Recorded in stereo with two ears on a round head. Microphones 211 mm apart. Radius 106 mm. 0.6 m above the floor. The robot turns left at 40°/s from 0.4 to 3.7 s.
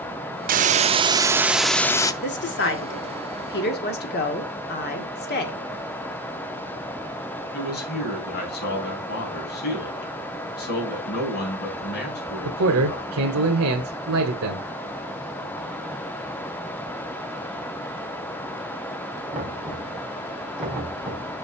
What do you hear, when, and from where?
0.5 s a hiss: 135° right, 0.5 m; by 2.1 s 160° left, 0.5 m
2.2 s a woman speaking: 45° left (ahead or behind), 1.7 m
7.5 s a man speaking: 45° left (ahead or behind), 4 m
12.4 s a man speaking: 70° right (ahead or behind), 1.9 m
19.3 s knocking: 5° right (ahead or behind), 3.5 m